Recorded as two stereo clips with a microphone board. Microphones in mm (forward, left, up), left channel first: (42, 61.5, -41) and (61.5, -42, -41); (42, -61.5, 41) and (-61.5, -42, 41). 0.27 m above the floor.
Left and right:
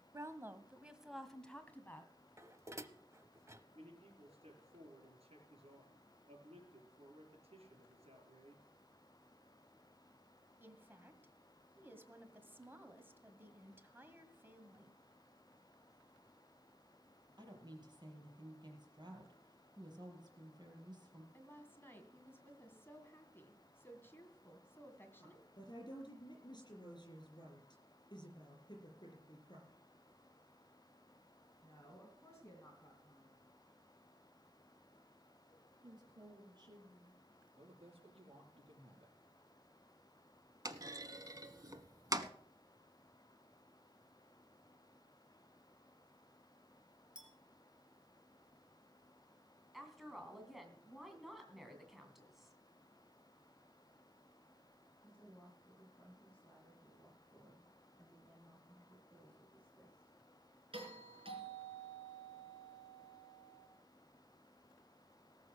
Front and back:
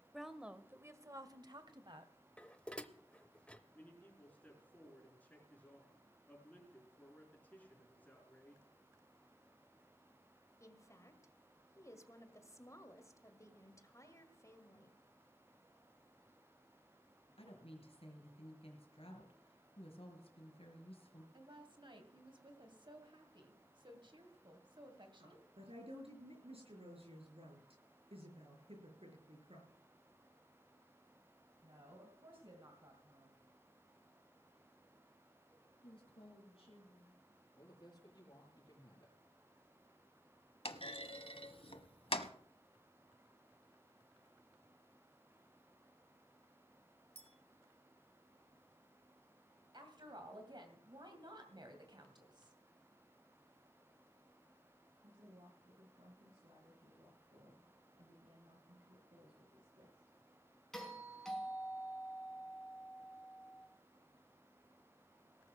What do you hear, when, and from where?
0.1 s a woman speaking: 100° right, 1.1 m; by 2.1 s 160° left, 1.4 m
2.4 s dishes clattering: 80° right, 0.8 m
3.7 s a man speaking: 85° right, 5 m
10.6 s a woman speaking: 30° right, 1.7 m
17.4 s a woman speaking: 30° right, 4.5 m
21.3 s a woman speaking: 160° left, 2 m
25.2 s a woman speaking: 145° left, 6.5 m
31.6 s a woman speaking: 155° left, 2.5 m
35.8 s a woman speaking: 40° right, 3.5 m
37.6 s a woman speaking: 65° right, 5.5 m
40.6 s a clunk: 25° right, 1.0 m
47.1 s a clink: straight ahead, 3 m
49.7 s a woman speaking: 165° right, 2.5 m
55.0 s a woman speaking: straight behind, 9.5 m
60.7 s a doorbell: 95° right, 4.5 m